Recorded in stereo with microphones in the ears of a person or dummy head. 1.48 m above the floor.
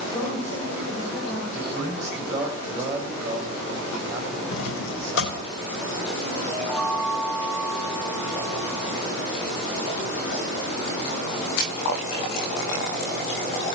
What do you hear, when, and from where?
0.1 s a woman speaking: 10° left (ahead or behind), 7.5 m; by 1.4 s 5° left (ahead or behind), 6 m
1.5 s a man speaking: 20° right (ahead or behind), 6.5 m
4.5 s a drawer: 70° left (ahead or behind), 2.5 m
6.5 s a chime: 5° left (ahead or behind), 1.3 m